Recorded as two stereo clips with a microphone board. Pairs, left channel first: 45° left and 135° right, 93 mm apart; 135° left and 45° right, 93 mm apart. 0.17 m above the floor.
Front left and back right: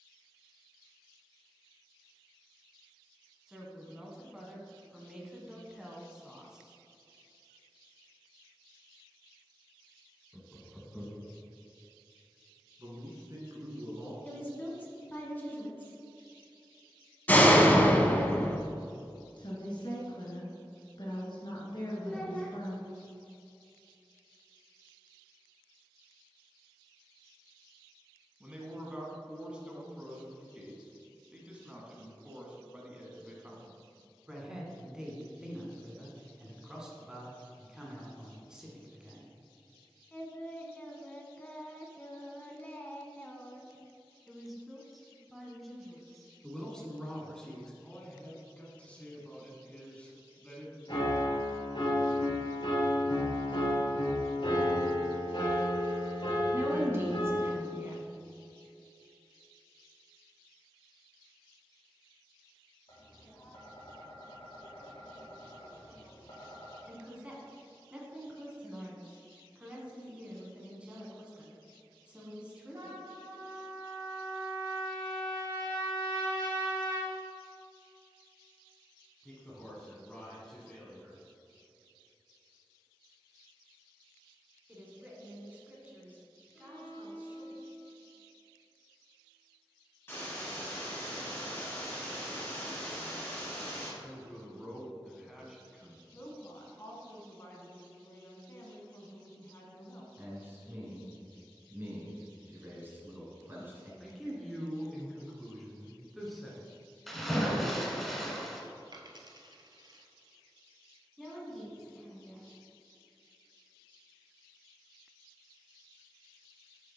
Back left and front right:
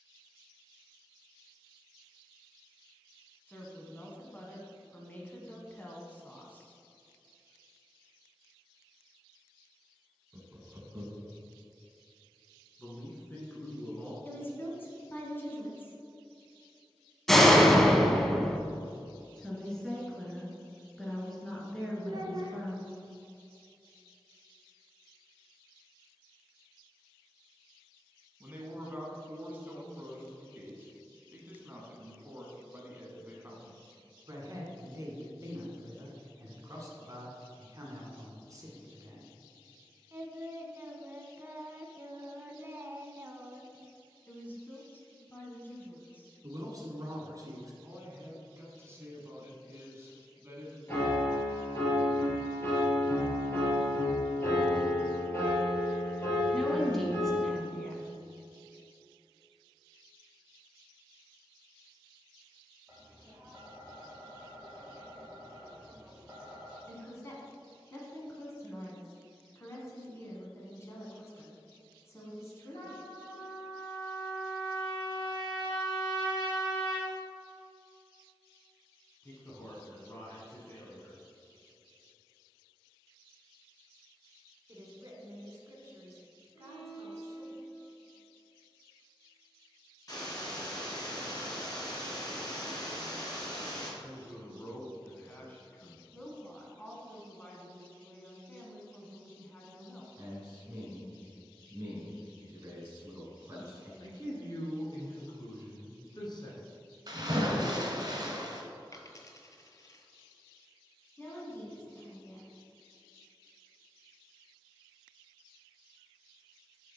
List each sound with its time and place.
3.5 s a woman speaking: 155° left, 1.0 m
10.3 s laughter: 35° right, 1.0 m
12.8 s a man speaking: 165° right, 1.8 m
14.2 s a woman speaking: 95° left, 1.2 m
17.3 s a door slam: 55° left, 0.7 m
19.4 s a woman speaking: 50° left, 2.0 m
22.0 s a child speaking: 35° right, 1.3 m
28.4 s a man speaking: 75° right, 1.2 m
34.3 s a man speaking: 55° right, 1.4 m
40.1 s singing: 10° right, 0.6 m
44.3 s a woman speaking: 135° left, 1.1 m
46.4 s a man speaking: 35° right, 1.2 m
47.8 s a man speaking: 20° right, 1.4 m
50.9 s a piano: 70° left, 1.6 m
56.5 s a woman speaking: 140° right, 1.3 m
62.9 s tapping: 35° left, 2.5 m
66.9 s a woman speaking: 160° left, 1.5 m
72.7 s a trumpet: 175° left, 2 m
79.2 s a man speaking: 115° left, 1.4 m
84.7 s a woman speaking: 75° right, 1.5 m
86.5 s a violin: 120° left, 1.5 m
90.1 s a hiss: 105° left, 2 m
94.0 s a man speaking: 140° left, 1.3 m
96.1 s a woman speaking: 65° left, 1.4 m
100.2 s a man speaking: 95° right, 2.0 m
104.0 s a man speaking: 135° left, 1.6 m
107.1 s a splash: 45° right, 1.5 m
108.9 s a dropped coin: 170° right, 0.8 m
111.2 s a woman speaking: 130° left, 1.5 m